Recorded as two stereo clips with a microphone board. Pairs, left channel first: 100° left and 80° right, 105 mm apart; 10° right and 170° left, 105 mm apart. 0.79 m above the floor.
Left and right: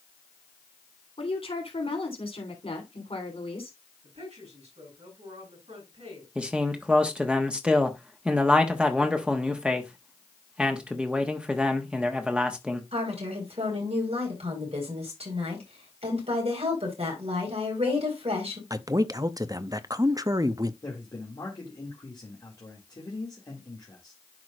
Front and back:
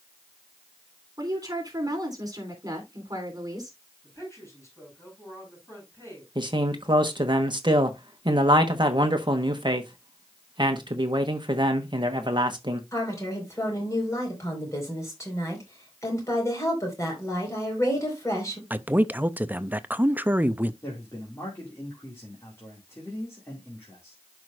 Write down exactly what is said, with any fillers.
What do you charge for melons, Mister McNutt? Inquired Louise. The pictures you spoke of were on the front page. He seemed close to them still, in the light of that wonderful new faith, and to be waiting for them in their everlasting. Parmiter had thrown a new light upon the business tonight, and by the help of that light I arrayed afresh. I point out to them that contrary with there has been a marked increase in outdoor activities and interest.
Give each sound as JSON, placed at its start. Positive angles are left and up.
{"t": 1.2, "sound": "a woman speaking", "azimuth_deg": 115, "distance_m": 3.0}
{"t": 4.0, "sound": "a woman speaking", "azimuth_deg": -75, "distance_m": 7.5}
{"t": 6.3, "sound": "a man speaking", "azimuth_deg": -155, "distance_m": 1.1}
{"t": 12.9, "sound": "a woman speaking", "azimuth_deg": -70, "distance_m": 4.5}
{"t": 18.7, "sound": "a man speaking", "azimuth_deg": -120, "distance_m": 0.6}
{"t": 20.8, "sound": "a man speaking", "azimuth_deg": 55, "distance_m": 2.0}